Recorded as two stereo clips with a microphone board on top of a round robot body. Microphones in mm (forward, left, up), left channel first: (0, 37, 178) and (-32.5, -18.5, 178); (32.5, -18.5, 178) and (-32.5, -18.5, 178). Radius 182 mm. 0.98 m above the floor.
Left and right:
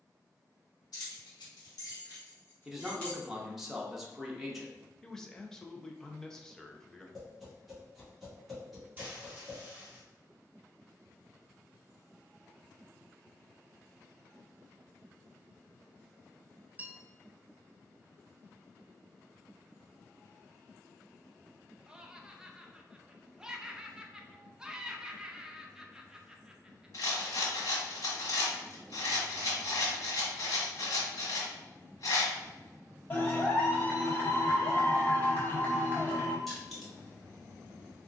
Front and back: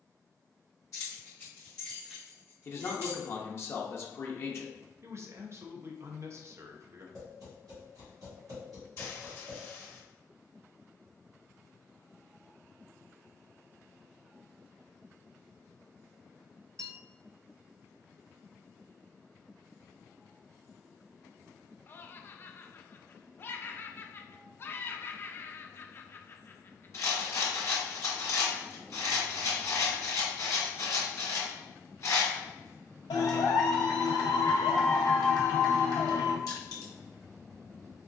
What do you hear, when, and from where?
0.9 s keys jangling: 45° left, 1.1 m; by 3.2 s 135° left, 1.2 m
2.6 s a man speaking: 35° right, 0.9 m
5.0 s a man speaking: 140° left, 0.7 m
7.2 s tapping: 150° left, 1.5 m
9.0 s frying: 50° right, 0.8 m
16.8 s a bell: straight behind, 0.7 m
21.9 s laughter: 45° right, 0.7 m
26.9 s a rattle: 35° left, 1.5 m
33.1 s a clap: 5° right, 0.7 m
36.5 s crushing: 30° right, 0.9 m